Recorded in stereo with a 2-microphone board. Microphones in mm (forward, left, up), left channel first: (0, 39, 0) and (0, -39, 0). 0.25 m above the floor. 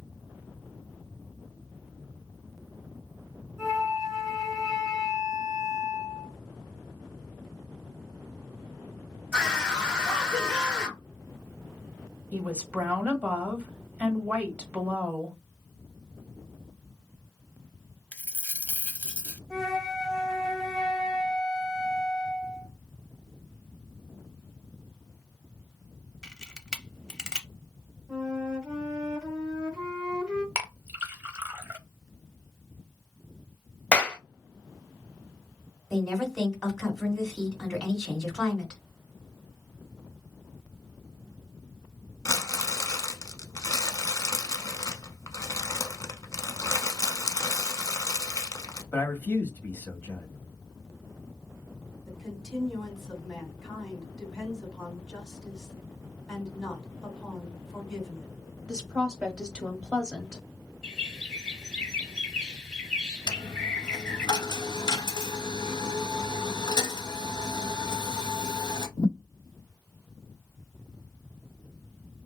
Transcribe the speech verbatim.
He was brown above and white below. They never think of covering their feet under any change of climate. But I refuse to be so judged. The continuance of mankind depends upon justice and not upon forgiveness. This prospect is too unpleasant.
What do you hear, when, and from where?
3.6 s a flute: 5° right (ahead or behind), 1.3 m
9.3 s a scream: 15° left (ahead or behind), 1.9 m
12.3 s a woman speaking: 15° right (ahead or behind), 1.3 m
18.1 s a dropped coin: 20° left (ahead or behind), 0.6 m
19.5 s a flute: 5° right (ahead or behind), 0.8 m
26.2 s a camera shutter: 10° left (ahead or behind), 0.6 m
28.1 s a flute: 5° right (ahead or behind), 1.3 m
30.6 s a clink: 25° right (ahead or behind), 0.7 m
33.9 s a clap: 15° left (ahead or behind), 0.9 m
35.9 s a woman speaking: 5° left (ahead or behind), 2 m
42.2 s crumpling: 45° left (ahead or behind), 0.6 m
48.9 s a man speaking: 25° left (ahead or behind), 1.0 m
52.1 s a woman speaking: 5° left (ahead or behind), 2 m
58.7 s a woman speaking: 10° right (ahead or behind), 1.0 m
60.8 s a bird: 5° left (ahead or behind), 1.4 m
63.3 s a dropped coin: 70° left (ahead or behind), 1.2 m
69.0 s a thud: 65° left (ahead or behind), 1.1 m